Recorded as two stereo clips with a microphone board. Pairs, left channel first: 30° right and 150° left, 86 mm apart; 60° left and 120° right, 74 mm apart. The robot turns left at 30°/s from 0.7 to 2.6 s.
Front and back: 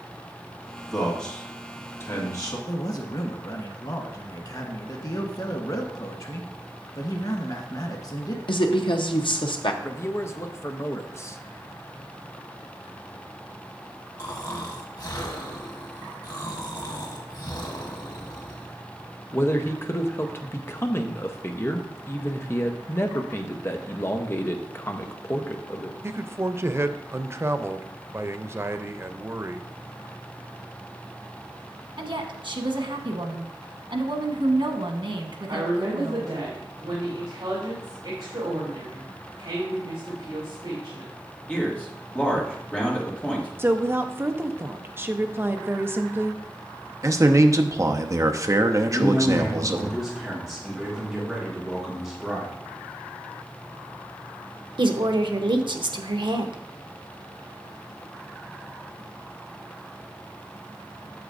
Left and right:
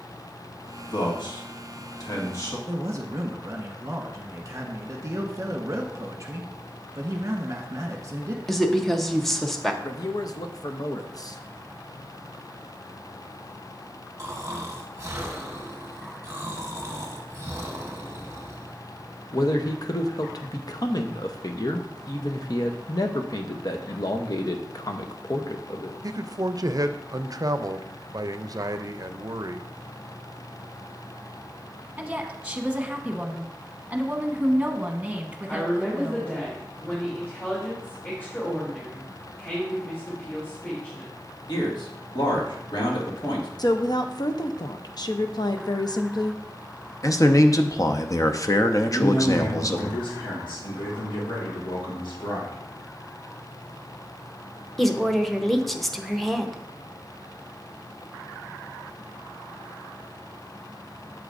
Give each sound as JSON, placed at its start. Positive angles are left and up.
{"t": 0.8, "sound": "a man speaking", "azimuth_deg": 60, "distance_m": 1.9}
{"t": 2.7, "sound": "a man speaking", "azimuth_deg": -75, "distance_m": 1.2}
{"t": 8.5, "sound": "a woman speaking", "azimuth_deg": -25, "distance_m": 0.8}
{"t": 9.8, "sound": "a man speaking", "azimuth_deg": 25, "distance_m": 0.7}
{"t": 14.2, "sound": "snoring", "azimuth_deg": -70, "distance_m": 1.1}
{"t": 19.3, "sound": "a man speaking", "azimuth_deg": 30, "distance_m": 0.7}
{"t": 26.0, "sound": "a man speaking", "azimuth_deg": -155, "distance_m": 0.5}
{"t": 32.0, "sound": "a woman speaking", "azimuth_deg": 165, "distance_m": 1.1}
{"t": 35.5, "sound": "a woman speaking", "azimuth_deg": 120, "distance_m": 3.0}
{"t": 41.5, "sound": "a man speaking", "azimuth_deg": 45, "distance_m": 2.0}
{"t": 43.6, "sound": "a woman speaking", "azimuth_deg": 85, "distance_m": 0.7}
{"t": 47.0, "sound": "a man speaking", "azimuth_deg": 100, "distance_m": 0.6}
{"t": 48.9, "sound": "a man speaking", "azimuth_deg": 65, "distance_m": 1.7}
{"t": 54.8, "sound": "a woman speaking", "azimuth_deg": 150, "distance_m": 0.8}